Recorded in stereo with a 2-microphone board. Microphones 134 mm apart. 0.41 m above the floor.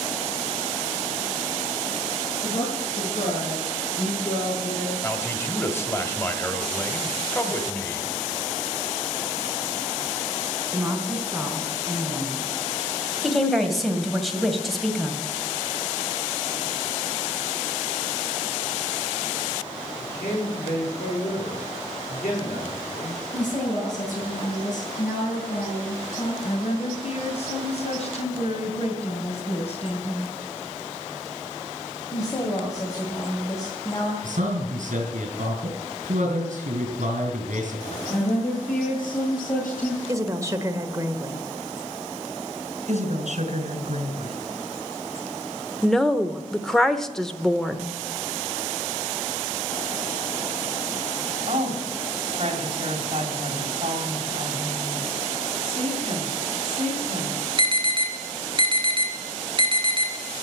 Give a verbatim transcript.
I'll teach you to slash my aeroplane. Come with me. He came very soon to what she wished to speak of. We say also sometimes this, now that sometimes when this year some such temporary breaking as this came home. We say also sometimes this, now some he said he had offered, to others he replied evasively. I rather feared some such temporary. Isabel shook her head gravely. Isabel shook her head gravely. No, the Christ is born.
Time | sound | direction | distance
2.4 | a woman speaking | 75° left (ahead or behind) | 5 m
5.0 | a man speaking | 20° left (ahead or behind) | 1.8 m
10.7 | a woman speaking | 10° right (ahead or behind) | 4.5 m
13.2 | a woman speaking | centre (ahead or behind) | 2 m
20.0 | a man speaking | 75° left (ahead or behind) | 8 m
23.3 | a woman speaking | 70° left (ahead or behind) | 7.5 m
26.4 | a woman speaking | 50° left (ahead or behind) | 2.5 m
32.1 | a woman speaking | 25° left (ahead or behind) | 2 m
34.2 | a man speaking | 65° right (ahead or behind) | 3 m
38.1 | a woman speaking | 80° left | 9 m
40.1 | a woman speaking | 25° right (ahead or behind) | 1.5 m
42.9 | a woman speaking | 60° right (ahead or behind) | 3 m
45.8 | a woman speaking | 5° left (ahead or behind) | 0.9 m
51.5 | a woman speaking | 45° right (ahead or behind) | 3 m
57.6 | an alarm | 35° right (ahead or behind) | 1.7 m